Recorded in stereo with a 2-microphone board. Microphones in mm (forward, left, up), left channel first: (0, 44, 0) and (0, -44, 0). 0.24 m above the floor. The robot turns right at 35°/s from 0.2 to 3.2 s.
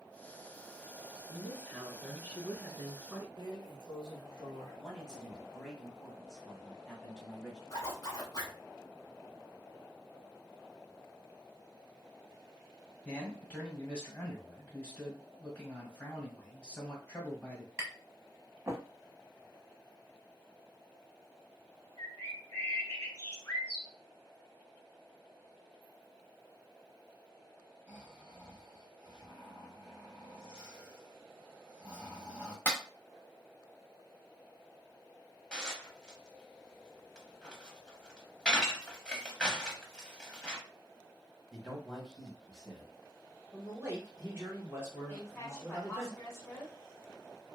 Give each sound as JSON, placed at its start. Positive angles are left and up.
{"t": 1.3, "sound": "a woman speaking", "azimuth_deg": -105, "distance_m": 1.9}
{"t": 3.4, "sound": "a drawer", "side_deg": -75, "distance_m": 1.0}
{"t": 4.8, "sound": "a man speaking", "side_deg": 5, "distance_m": 1.2}
{"t": 7.7, "sound": "a zipper", "side_deg": 45, "distance_m": 0.8}
{"t": 13.1, "sound": "a man speaking", "side_deg": 15, "distance_m": 1.4}
{"t": 17.8, "sound": "tapping", "side_deg": -35, "distance_m": 0.8}
{"t": 22.0, "sound": "a bird", "side_deg": 30, "distance_m": 1.5}
{"t": 27.9, "sound": "snoring", "side_deg": -15, "distance_m": 1.2}
{"t": 32.6, "sound": "a clap", "side_deg": 20, "distance_m": 0.8}
{"t": 35.5, "sound": "dishes clattering", "side_deg": 10, "distance_m": 0.7}
{"t": 41.5, "sound": "a man speaking", "side_deg": 0, "distance_m": 1.3}
{"t": 43.5, "sound": "a man speaking", "side_deg": -25, "distance_m": 1.9}
{"t": 45.1, "sound": "a woman speaking", "side_deg": 15, "distance_m": 1.4}